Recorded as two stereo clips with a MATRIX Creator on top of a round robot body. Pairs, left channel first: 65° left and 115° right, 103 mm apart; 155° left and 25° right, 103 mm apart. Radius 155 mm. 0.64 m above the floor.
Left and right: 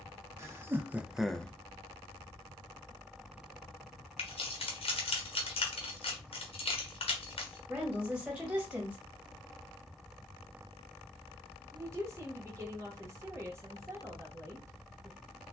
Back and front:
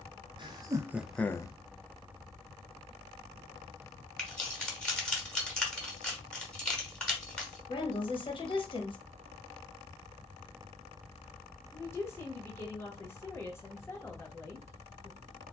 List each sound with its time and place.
0.4 s laughter: 55° right, 0.7 m; by 1.6 s 140° left, 0.6 m
4.2 s keys jangling: 75° left, 1.0 m
7.7 s a woman speaking: 170° left, 1.3 m
11.7 s a woman speaking: 155° right, 1.2 m